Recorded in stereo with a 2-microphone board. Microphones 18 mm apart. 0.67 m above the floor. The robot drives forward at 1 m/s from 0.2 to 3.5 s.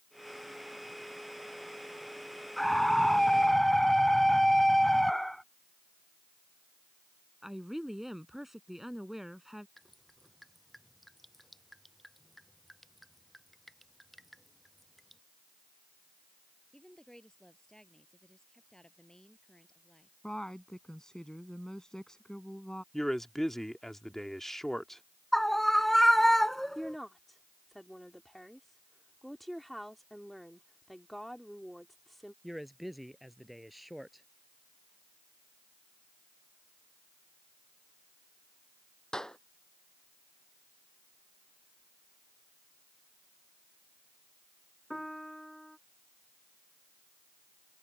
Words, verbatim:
I really am perfectly unaware of how... Even the greatest love stagnates if it is kept out of the main current of life. Pride they consider the most execrable vice. You're as busy as the day is short. You're not, said one of the Paris. Go to your house and learn that God rewards the simple. You're as busy as the day is short.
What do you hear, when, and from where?
2.6 s a scream: 15° left (ahead or behind)
7.4 s a woman speaking: 20° right (ahead or behind)
9.8 s dripping: centre (ahead or behind)
16.7 s a woman speaking: 45° left (ahead or behind)
20.2 s a woman speaking: 30° left (ahead or behind)
22.9 s a man speaking: 20° left (ahead or behind)
25.3 s a scream: 10° left (ahead or behind)
26.8 s a woman speaking: 5° left (ahead or behind)
32.4 s a man speaking: 5° left (ahead or behind)
39.1 s a clap: 35° left (ahead or behind)
44.9 s a piano: 20° left (ahead or behind)